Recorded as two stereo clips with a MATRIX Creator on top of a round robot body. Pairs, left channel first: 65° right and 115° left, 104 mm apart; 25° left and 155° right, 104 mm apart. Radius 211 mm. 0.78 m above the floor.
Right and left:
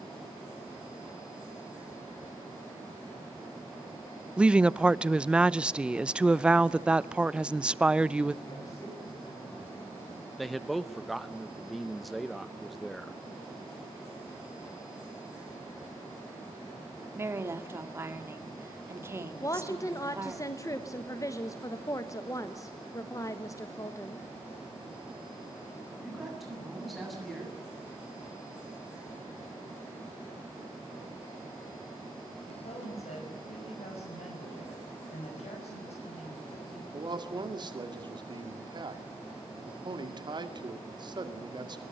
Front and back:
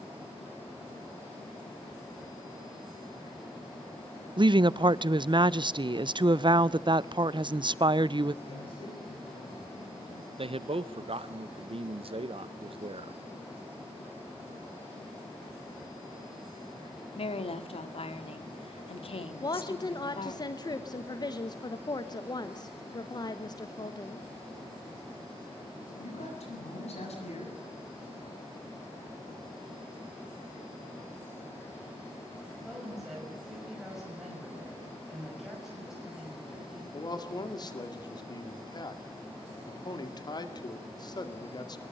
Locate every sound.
4.4 s a woman speaking: 170° right, 0.7 m
8.4 s a man speaking: 10° right, 8 m
10.4 s a man speaking: 160° right, 0.8 m
17.2 s a woman speaking: 45° left, 1.9 m
19.4 s a woman speaking: 15° right, 1.4 m
25.9 s a man speaking: 20° left, 8.5 m
32.5 s a woman speaking: 70° right, 6 m
36.9 s a man speaking: 70° left, 2.5 m